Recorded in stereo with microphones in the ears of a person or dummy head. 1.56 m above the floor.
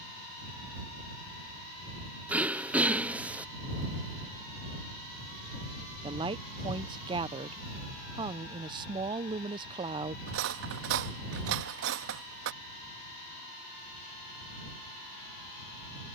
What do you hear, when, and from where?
2.3 s throat clearing: 5° right (ahead or behind)
6.0 s a woman speaking: 25° right (ahead or behind)
10.3 s cutlery clinking: 65° right (ahead or behind)